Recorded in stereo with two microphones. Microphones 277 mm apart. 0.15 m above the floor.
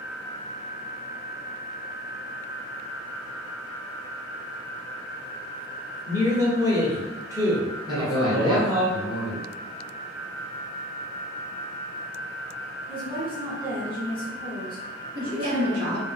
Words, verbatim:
New the way to the lower home. His wife's not dead, as you may suppose. Could you get him a job?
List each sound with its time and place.
6.1 s a man speaking: 10° right (ahead or behind), 1.2 m
7.9 s a man speaking: 15° left (ahead or behind), 1.4 m
12.9 s a woman speaking: 15° left (ahead or behind), 1.3 m
15.2 s a woman speaking: 35° right (ahead or behind), 1.9 m